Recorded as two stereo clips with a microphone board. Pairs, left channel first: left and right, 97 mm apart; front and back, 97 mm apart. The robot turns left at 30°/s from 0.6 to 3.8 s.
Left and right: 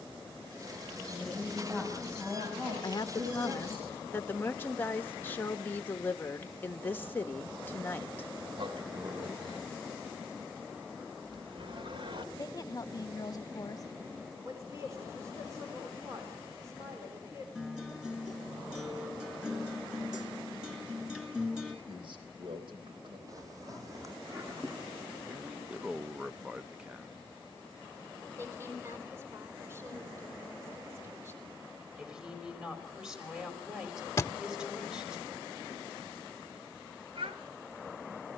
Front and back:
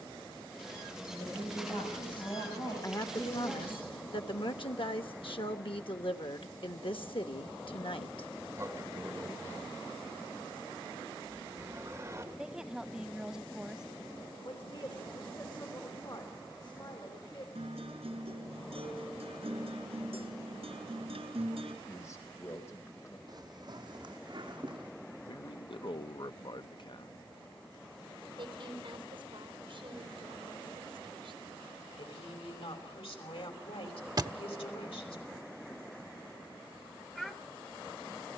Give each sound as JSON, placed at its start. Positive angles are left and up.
{"t": 1.2, "sound": "a woman speaking", "azimuth_deg": 5, "distance_m": 7.0}
{"t": 2.8, "sound": "a woman speaking", "azimuth_deg": 50, "distance_m": 1.2}
{"t": 8.6, "sound": "a sliding door", "azimuth_deg": -120, "distance_m": 2.5}
{"t": 12.3, "sound": "a woman speaking", "azimuth_deg": 100, "distance_m": 1.0}
{"t": 14.4, "sound": "a woman speaking", "azimuth_deg": -35, "distance_m": 4.0}
{"t": 17.6, "sound": "a guitar", "azimuth_deg": -175, "distance_m": 3.5}
{"t": 21.9, "sound": "a man speaking", "azimuth_deg": -60, "distance_m": 4.0}
{"t": 23.3, "sound": "footsteps", "azimuth_deg": -140, "distance_m": 2.5}
{"t": 25.3, "sound": "a man speaking", "azimuth_deg": -15, "distance_m": 0.7}
{"t": 28.4, "sound": "a woman speaking", "azimuth_deg": -150, "distance_m": 4.5}
{"t": 32.0, "sound": "a woman speaking", "azimuth_deg": -10, "distance_m": 5.0}
{"t": 34.2, "sound": "a thud", "azimuth_deg": 145, "distance_m": 0.9}
{"t": 37.1, "sound": "a child speaking", "azimuth_deg": -85, "distance_m": 2.0}